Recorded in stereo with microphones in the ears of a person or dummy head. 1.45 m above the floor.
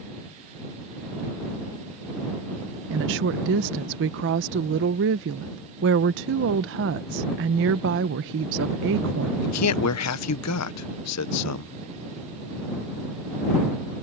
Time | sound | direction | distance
2.9 | a woman speaking | 65° right (ahead or behind) | ?
9.4 | a man speaking | 85° left | ?